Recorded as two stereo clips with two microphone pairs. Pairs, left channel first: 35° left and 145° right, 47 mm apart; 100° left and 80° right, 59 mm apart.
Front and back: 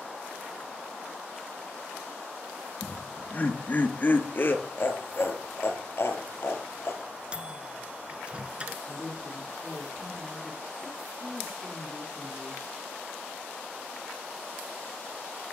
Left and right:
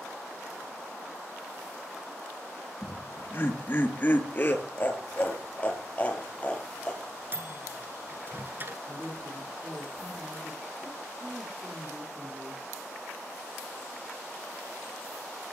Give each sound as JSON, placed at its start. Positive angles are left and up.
{"t": 2.8, "sound": "laughter", "azimuth_deg": 85, "distance_m": 2.5}
{"t": 7.3, "sound": "a microwave", "azimuth_deg": -100, "distance_m": 1.2}
{"t": 8.9, "sound": "a woman speaking", "azimuth_deg": -15, "distance_m": 5.5}